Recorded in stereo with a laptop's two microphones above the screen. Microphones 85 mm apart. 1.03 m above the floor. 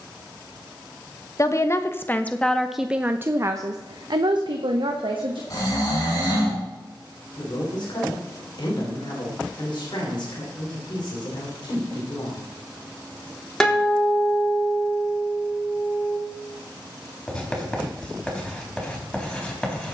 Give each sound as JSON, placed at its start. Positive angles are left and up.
{"t": 1.4, "sound": "a woman speaking", "side_deg": 40, "distance_m": 1.0}
{"t": 5.5, "sound": "snoring", "side_deg": 50, "distance_m": 6.5}
{"t": 7.4, "sound": "a man speaking", "side_deg": 60, "distance_m": 3.0}
{"t": 13.6, "sound": "a guitar", "side_deg": 5, "distance_m": 3.5}
{"t": 17.3, "sound": "writing", "side_deg": 10, "distance_m": 4.0}